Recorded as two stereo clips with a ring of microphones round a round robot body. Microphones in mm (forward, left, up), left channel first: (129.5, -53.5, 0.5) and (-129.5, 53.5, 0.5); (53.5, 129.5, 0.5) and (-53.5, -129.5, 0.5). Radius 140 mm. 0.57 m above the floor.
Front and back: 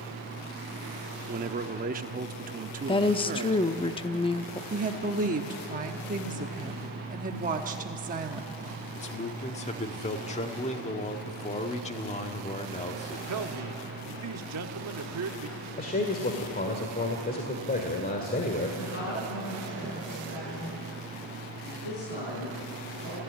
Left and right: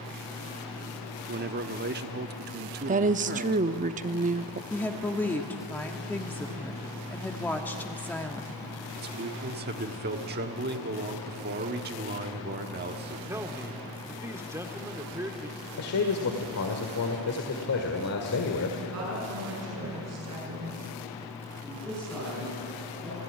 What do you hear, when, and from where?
1.3 s a man speaking: 150° right, 0.8 m
2.9 s a woman speaking: 75° right, 0.6 m
4.7 s a woman speaking: 145° left, 1.2 m
8.9 s a man speaking: 75° right, 1.3 m
13.3 s a man speaking: 170° left, 1.2 m
15.8 s a man speaking: 35° left, 1.9 m
18.8 s a woman speaking: 75° right, 6.5 m
21.6 s a man speaking: 20° right, 9.5 m